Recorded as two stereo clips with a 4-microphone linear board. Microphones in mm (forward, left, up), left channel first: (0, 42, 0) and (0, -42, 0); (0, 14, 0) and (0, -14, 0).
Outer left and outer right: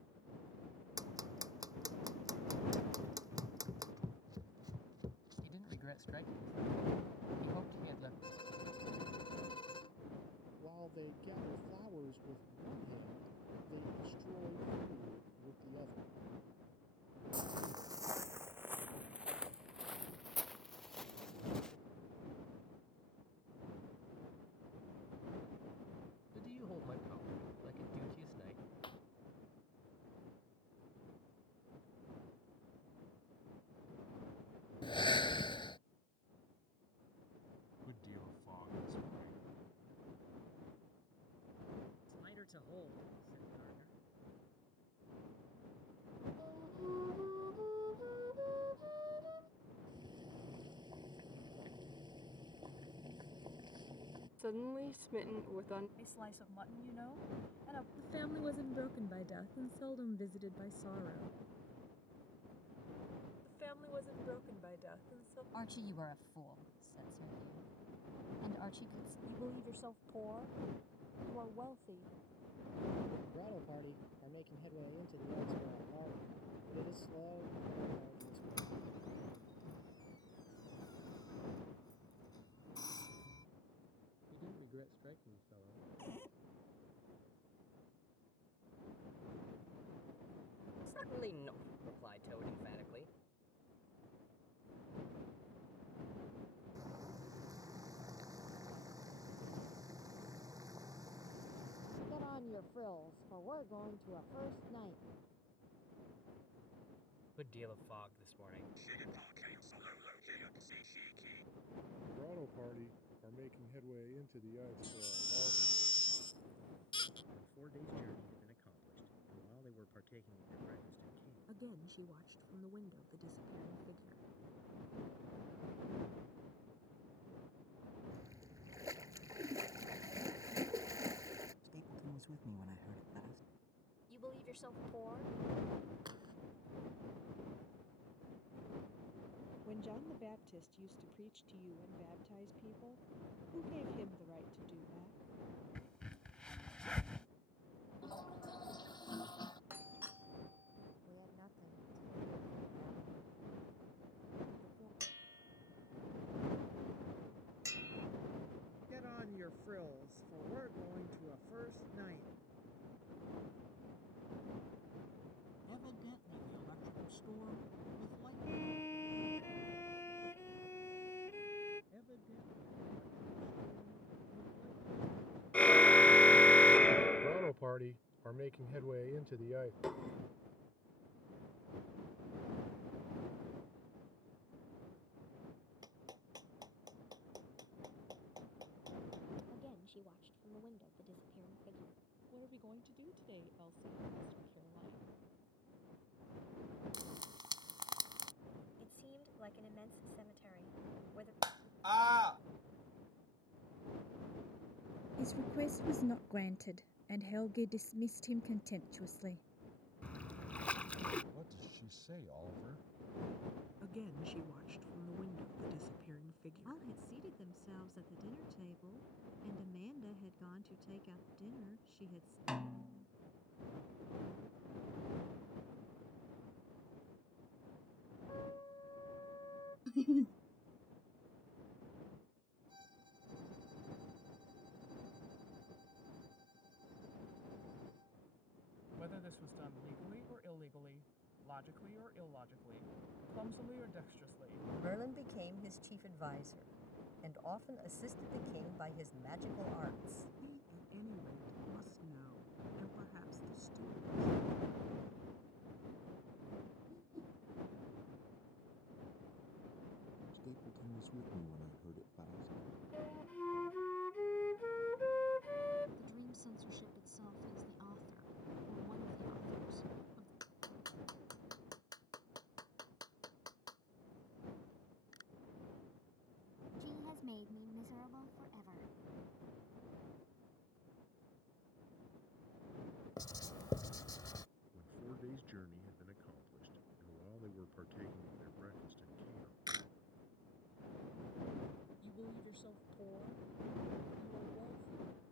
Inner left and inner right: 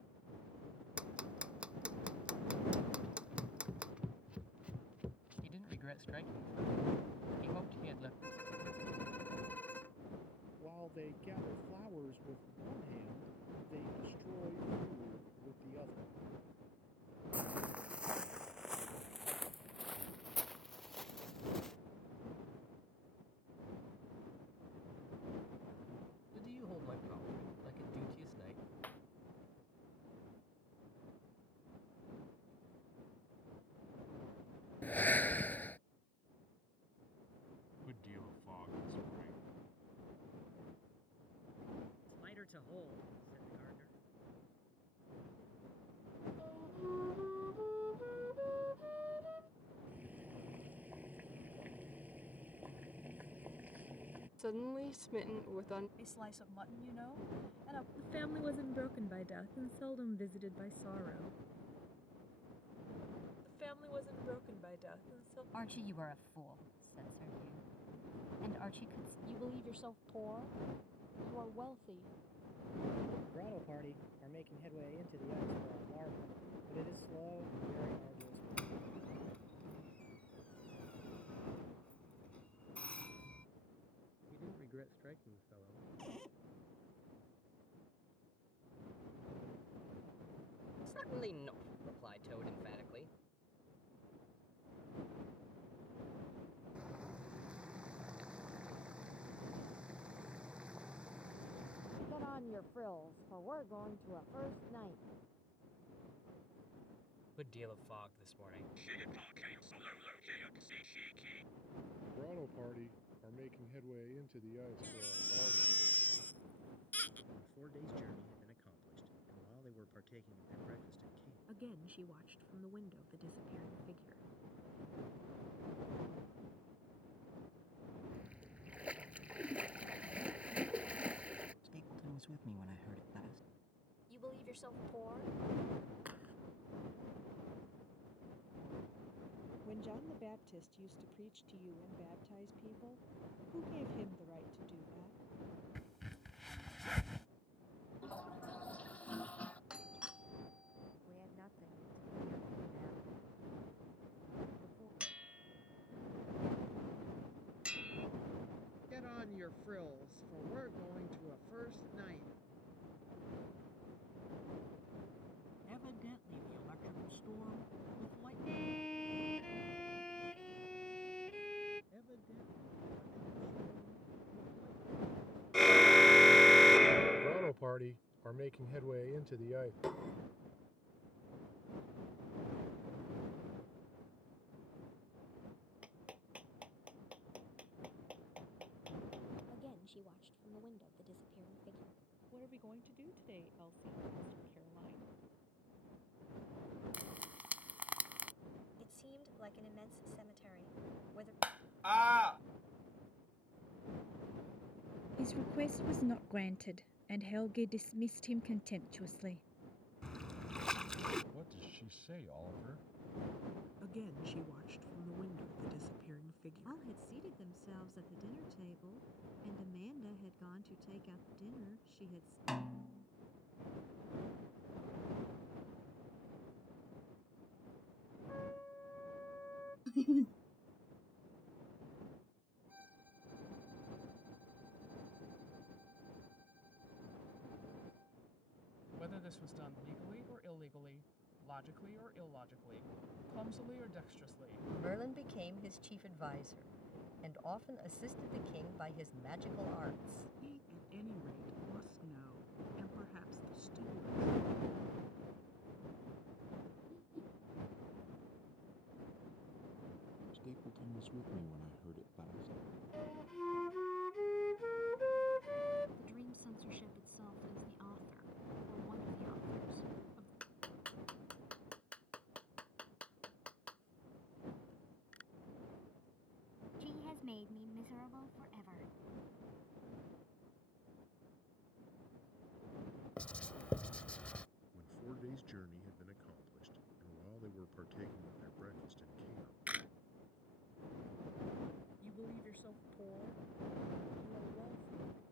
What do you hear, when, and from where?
1.0 s ticking: 45° right (ahead or behind)
3.0 s running footsteps: 30° right (ahead or behind); by 6.4 s 60° right (ahead or behind)
5.4 s a man speaking: 45° left (ahead or behind)
8.2 s a violin: 85° left
10.6 s a man speaking: 70° right (ahead or behind)
17.3 s footsteps: 65° right (ahead or behind); by 21.8 s 10° left (ahead or behind)
26.3 s a man speaking: 10° left (ahead or behind)
28.8 s breaking glass: 75° left (ahead or behind)
34.8 s breathing: 75° left (ahead or behind)
37.8 s a man speaking: 55° left (ahead or behind)
42.1 s a man speaking: 55° left (ahead or behind)
46.4 s a flute: 50° right (ahead or behind)
49.9 s boiling: 60° right (ahead or behind)
54.4 s a woman speaking: 20° right (ahead or behind)
56.0 s a woman speaking: 20° left (ahead or behind)
58.0 s a woman speaking: 50° left (ahead or behind)
63.4 s a woman speaking: 25° left (ahead or behind)
65.5 s a woman speaking: 55° left (ahead or behind)
69.3 s a woman speaking: 30° right (ahead or behind)
73.3 s a man speaking: 80° left
78.2 s a doorbell: 50° left (ahead or behind)
84.3 s a man speaking: 80° right
86.0 s a cupboard door: 25° left (ahead or behind)
90.9 s a man speaking: 25° left (ahead or behind)
96.8 s boiling: 45° right (ahead or behind)
102.1 s a woman speaking: 80° left
107.4 s a man speaking: 20° left (ahead or behind)
108.8 s whispering: 45° right (ahead or behind)
112.1 s a man speaking: 35° right (ahead or behind)
114.8 s a baby crying: 85° left
117.3 s a man speaking: 25° left (ahead or behind)
121.5 s a woman speaking: 45° right (ahead or behind)
128.1 s a splash: 40° right (ahead or behind)
131.6 s a man speaking: 40° right (ahead or behind)
134.1 s a woman speaking: 5° left (ahead or behind)
136.1 s a crack: 60° right (ahead or behind)
139.7 s a woman speaking: 5° right (ahead or behind)
145.8 s a crack: 10° left (ahead or behind)
148.0 s a toilet flushing: 60° left (ahead or behind)
149.7 s a doorbell: 25° right (ahead or behind)
151.1 s a woman speaking: 55° right (ahead or behind)
155.0 s a bell: 40° right (ahead or behind)
158.9 s a woman speaking: 30° right (ahead or behind)
165.7 s a man speaking: 60° left (ahead or behind)
168.5 s a violin: 30° left (ahead or behind)
171.9 s a man speaking: 10° right (ahead or behind)
175.5 s a car horn: 15° left (ahead or behind)
177.1 s a man speaking: 20° right (ahead or behind)
179.8 s dishes clattering: 5° right (ahead or behind)
185.8 s a clap: 50° right (ahead or behind)
189.5 s a woman speaking: 15° left (ahead or behind)
192.3 s a woman speaking: 70° right (ahead or behind)
196.9 s frying: 60° right (ahead or behind)
198.8 s a woman speaking: 20° left (ahead or behind)
201.4 s a scream: 60° right (ahead or behind)
205.2 s a woman speaking: 40° left (ahead or behind)
210.0 s a splash: 15° left (ahead or behind)
211.3 s a man speaking: 55° right (ahead or behind)
213.8 s a woman speaking: 5° right (ahead or behind)
216.7 s a woman speaking: 5° right (ahead or behind)
222.5 s a snare drum: 10° right (ahead or behind)
228.3 s a trumpet: 65° left (ahead or behind)
229.9 s a giggle: 5° right (ahead or behind)
232.7 s a violin: 65° right (ahead or behind)
239.0 s a woman speaking: 25° right (ahead or behind)
244.7 s a woman speaking: 35° right (ahead or behind)
250.4 s a woman speaking: 40° right (ahead or behind)
256.9 s a whoosh: 45° right (ahead or behind)
260.3 s a man speaking: 40° left (ahead or behind)
262.9 s a flute: 20° left (ahead or behind)
266.0 s a woman speaking: 55° right (ahead or behind)
270.4 s a clap: 50° left (ahead or behind)
276.8 s a woman speaking: 45° right (ahead or behind)
283.2 s writing: 50° left (ahead or behind)
284.7 s a man speaking: 20° right (ahead or behind)
289.7 s a camera shutter: 55° right (ahead or behind)
292.0 s a woman speaking: 80° left